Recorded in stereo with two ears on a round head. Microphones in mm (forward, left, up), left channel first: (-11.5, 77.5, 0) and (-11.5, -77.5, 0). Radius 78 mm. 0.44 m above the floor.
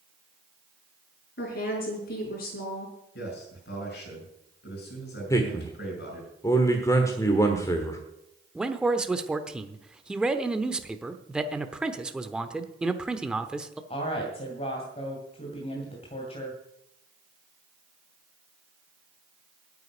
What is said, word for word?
Her hands and feet were small. Yes, I thought I should, but as soon as I began to pray about it, only grant me one favor. When Horace was fourteen, he read in a newspaper that an apprentice was wanted in a printing office. All right, said Roscoe, trooping into the torture.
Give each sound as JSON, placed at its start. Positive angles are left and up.
{"t": 1.4, "sound": "a woman speaking", "side_deg": 65, "distance_m": 6.0}
{"t": 3.1, "sound": "a man speaking", "side_deg": 70, "distance_m": 6.5}
{"t": 5.3, "sound": "a man speaking", "side_deg": 20, "distance_m": 1.3}
{"t": 8.6, "sound": "a man speaking", "side_deg": -5, "distance_m": 1.0}
{"t": 13.9, "sound": "a woman speaking", "side_deg": 35, "distance_m": 2.5}